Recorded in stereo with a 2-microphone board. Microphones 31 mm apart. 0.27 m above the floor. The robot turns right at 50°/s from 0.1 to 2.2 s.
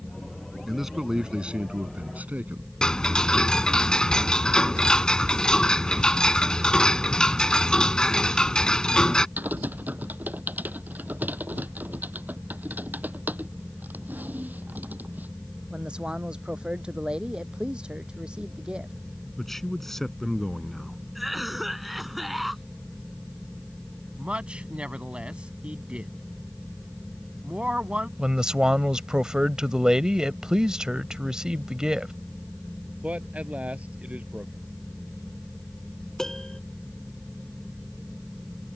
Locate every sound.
0.7 s a man speaking: straight behind; by 2.7 s 100° right
2.8 s ticking: 25° left (ahead or behind)
9.4 s typing on a keyboard: 80° right
15.7 s a man speaking: 35° right (ahead or behind)
19.4 s a man speaking: 15° left (ahead or behind)
21.1 s a cough: centre (ahead or behind)
24.2 s a man speaking: 40° right (ahead or behind)
28.2 s a man speaking: 25° right (ahead or behind)
33.0 s a man speaking: 50° right (ahead or behind)
36.2 s a piano: 10° left (ahead or behind)